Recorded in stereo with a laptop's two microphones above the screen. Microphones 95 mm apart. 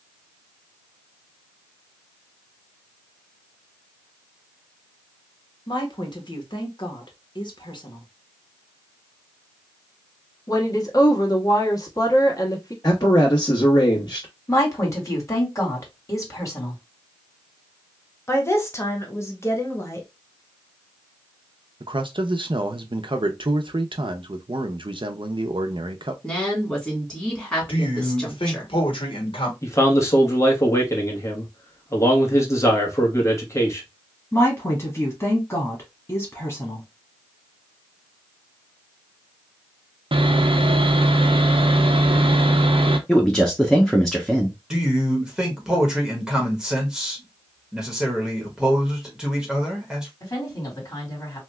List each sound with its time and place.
5.7 s a woman speaking: 50° left (ahead or behind), 1.3 m
10.5 s a woman speaking: 40° left (ahead or behind), 1.4 m
12.8 s a man speaking: 40° left (ahead or behind), 1.2 m
14.5 s a woman speaking: 30° left (ahead or behind), 1.8 m
18.3 s a woman speaking: 30° left (ahead or behind), 0.8 m
21.8 s a man speaking: 60° right (ahead or behind), 0.6 m
26.2 s a woman speaking: 15° left (ahead or behind), 1.8 m
27.7 s a man speaking: 60° left (ahead or behind), 1.5 m
29.6 s a man speaking: 30° left (ahead or behind), 1.2 m
34.3 s a woman speaking: 25° left (ahead or behind), 1.1 m
40.1 s sawing: 65° right (ahead or behind), 0.5 m
43.1 s a man speaking: 5° left (ahead or behind), 0.6 m
44.7 s a man speaking: 10° right (ahead or behind), 1.2 m
50.2 s a woman speaking: 35° left (ahead or behind), 1.8 m